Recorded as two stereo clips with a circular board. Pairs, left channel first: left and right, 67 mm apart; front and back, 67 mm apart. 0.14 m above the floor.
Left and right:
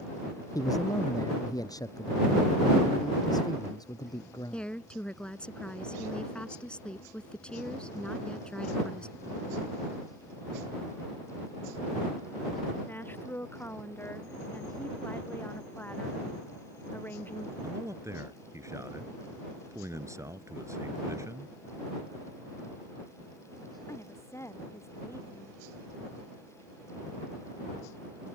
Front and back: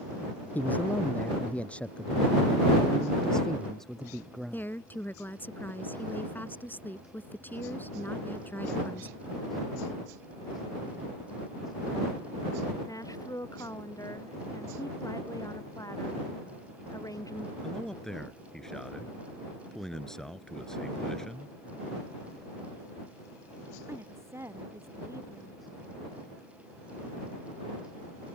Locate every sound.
0.6 s a man speaking: 65° left; by 4.7 s 90° left
4.5 s a woman speaking: 25° left
12.9 s a woman speaking: 30° left
17.6 s a man speaking: 80° right
23.9 s a woman speaking: 135° left